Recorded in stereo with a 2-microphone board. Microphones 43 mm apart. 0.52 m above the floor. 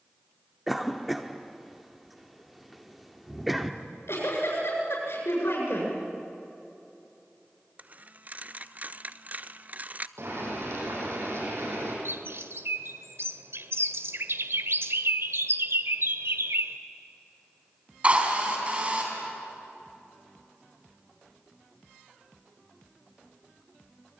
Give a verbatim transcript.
You're quite good.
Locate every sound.
0.7 s a cough: centre (ahead or behind), 1.0 m
3.8 s a giggle: 70° left (ahead or behind), 7.5 m
7.8 s a dropped coin: 35° right (ahead or behind), 0.6 m
10.2 s boiling: 80° right, 8.5 m
12.1 s a bird: 70° right (ahead or behind), 1.1 m
18.0 s a drill: 30° right (ahead or behind), 4 m